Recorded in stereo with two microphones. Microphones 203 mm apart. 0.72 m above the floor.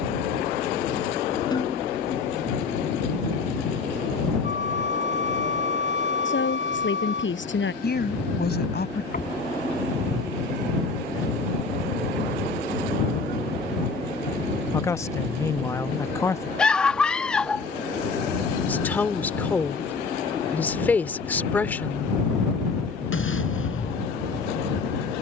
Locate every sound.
1.5 s a snare drum: 20° left (ahead or behind)
4.4 s a flute: 40° right (ahead or behind)
6.2 s a woman speaking: 70° left (ahead or behind)
7.8 s a woman speaking: 55° left (ahead or behind)
9.1 s knocking: 45° left (ahead or behind)
14.7 s a man speaking: 15° left (ahead or behind)
16.6 s a scream: 5° left (ahead or behind)
18.7 s a woman speaking: 10° left (ahead or behind)
23.1 s an explosion: 85° left